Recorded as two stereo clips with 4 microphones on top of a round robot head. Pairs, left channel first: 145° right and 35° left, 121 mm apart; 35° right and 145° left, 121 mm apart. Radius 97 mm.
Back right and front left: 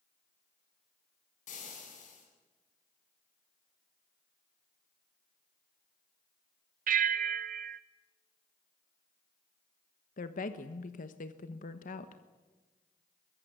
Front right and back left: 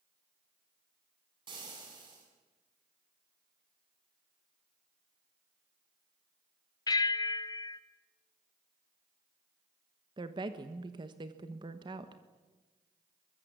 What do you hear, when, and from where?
1.5 s frying: 165° right, 10 m
6.9 s a bell: 20° left, 0.8 m
10.2 s a woman speaking: 160° right, 1.3 m